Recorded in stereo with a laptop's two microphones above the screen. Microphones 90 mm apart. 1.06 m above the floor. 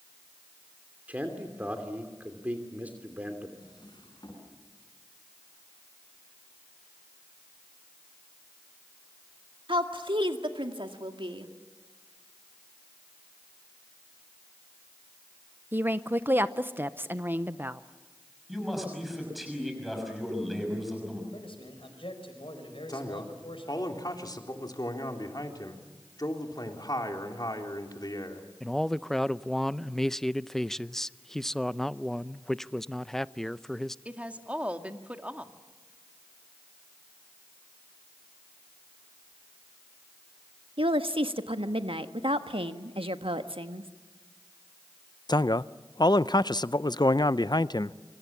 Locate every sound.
1.1 s a man speaking: 20° right (ahead or behind), 3 m
3.6 s a drawer: 50° left (ahead or behind), 8 m
9.7 s a woman speaking: 70° right (ahead or behind), 2 m
15.7 s a woman speaking: 25° right (ahead or behind), 0.7 m
18.5 s a man speaking: centre (ahead or behind), 6 m
21.3 s a man speaking: 80° left, 5 m
22.9 s a man speaking: 45° left (ahead or behind), 3.5 m
28.6 s a man speaking: 5° left (ahead or behind), 0.6 m
34.0 s a woman speaking: 15° right (ahead or behind), 1.8 m
40.8 s a woman speaking: 85° right, 1.3 m
45.3 s a man speaking: 50° left (ahead or behind), 0.5 m